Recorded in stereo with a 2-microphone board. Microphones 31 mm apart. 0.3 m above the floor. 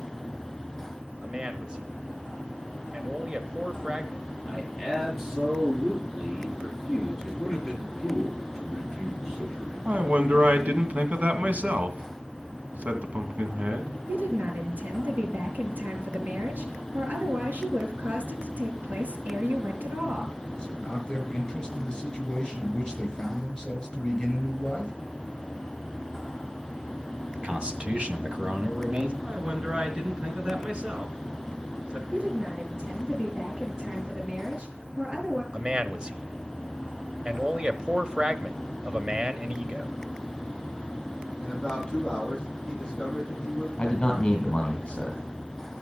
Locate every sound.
1.2 s a man speaking: 25° right (ahead or behind), 1.2 m
4.5 s a man speaking: 15° right (ahead or behind), 6.5 m
7.2 s a man speaking: centre (ahead or behind), 6.5 m
9.8 s a man speaking: 60° right (ahead or behind), 2 m
14.1 s a woman speaking: 75° right (ahead or behind), 4.5 m
20.5 s a man speaking: 15° left (ahead or behind), 5 m
27.3 s a man speaking: 40° right (ahead or behind), 2 m
29.2 s a man speaking: 35° right (ahead or behind), 3.5 m
32.1 s a woman speaking: 25° right (ahead or behind), 5.5 m
35.5 s a man speaking: 30° right (ahead or behind), 1.1 m
41.4 s a man speaking: 20° left (ahead or behind), 8.5 m
43.8 s a man speaking: 30° left (ahead or behind), 2.0 m